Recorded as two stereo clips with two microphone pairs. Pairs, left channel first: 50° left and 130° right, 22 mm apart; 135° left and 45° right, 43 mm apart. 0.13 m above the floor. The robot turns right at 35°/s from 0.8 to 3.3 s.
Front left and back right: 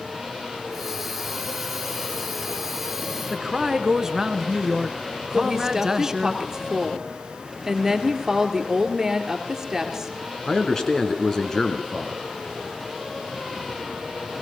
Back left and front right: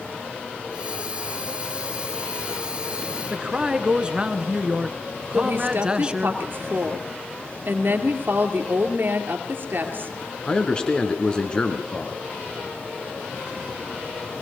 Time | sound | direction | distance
3.3 | a man speaking | 90° right | 1.5 m
5.3 | a woman speaking | 65° right | 3 m
10.4 | a man speaking | 90° left | 1.8 m